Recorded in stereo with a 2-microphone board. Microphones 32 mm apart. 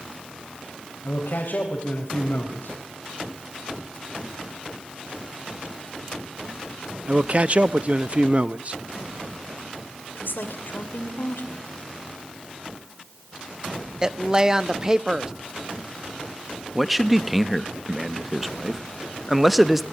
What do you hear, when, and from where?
1.0 s a man speaking: 80° left, 3.5 m
7.1 s a man speaking: 40° right (ahead or behind), 0.6 m
10.2 s a woman speaking: 75° left (ahead or behind), 2.5 m
14.0 s a woman speaking: 20° right (ahead or behind), 0.7 m
16.8 s a man speaking: 10° right (ahead or behind), 0.8 m